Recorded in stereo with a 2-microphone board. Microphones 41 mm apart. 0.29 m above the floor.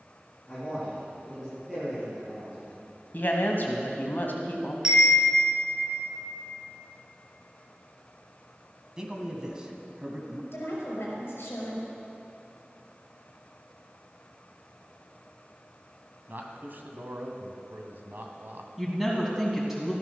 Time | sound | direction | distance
0.5 | a man speaking | centre (ahead or behind) | 6.5 m
3.1 | a woman speaking | 50° left (ahead or behind) | 2 m
4.8 | a chime | 15° right (ahead or behind) | 3.5 m
9.0 | a man speaking | 20° right (ahead or behind) | 2 m
10.5 | a woman speaking | 65° left (ahead or behind) | 5.5 m
16.3 | a man speaking | 55° right (ahead or behind) | 1.9 m
18.8 | a woman speaking | 5° right (ahead or behind) | 3 m